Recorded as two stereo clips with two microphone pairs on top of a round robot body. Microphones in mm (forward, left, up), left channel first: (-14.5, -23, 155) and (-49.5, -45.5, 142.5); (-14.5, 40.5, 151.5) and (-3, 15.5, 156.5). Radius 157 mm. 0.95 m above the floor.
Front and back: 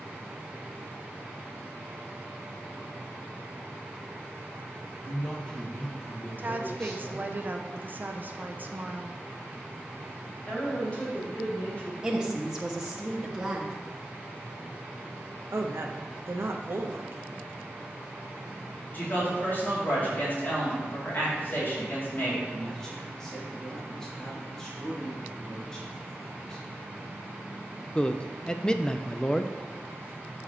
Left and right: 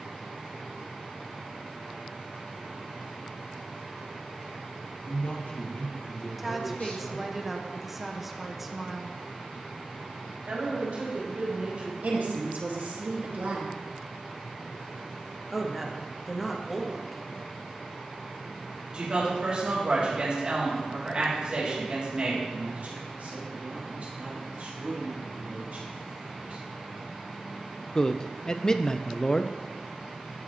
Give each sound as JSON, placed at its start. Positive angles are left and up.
{"t": 5.0, "sound": "a man speaking", "azimuth_deg": 120, "distance_m": 1.6}
{"t": 6.4, "sound": "a woman speaking", "azimuth_deg": -155, "distance_m": 1.1}
{"t": 10.5, "sound": "a woman speaking", "azimuth_deg": -30, "distance_m": 3.5}
{"t": 12.0, "sound": "a woman speaking", "azimuth_deg": -75, "distance_m": 1.7}
{"t": 15.5, "sound": "a woman speaking", "azimuth_deg": -150, "distance_m": 1.1}
{"t": 18.9, "sound": "a woman speaking", "azimuth_deg": -10, "distance_m": 2.5}
{"t": 22.5, "sound": "a man speaking", "azimuth_deg": -45, "distance_m": 2.5}
{"t": 27.9, "sound": "a man speaking", "azimuth_deg": 125, "distance_m": 0.6}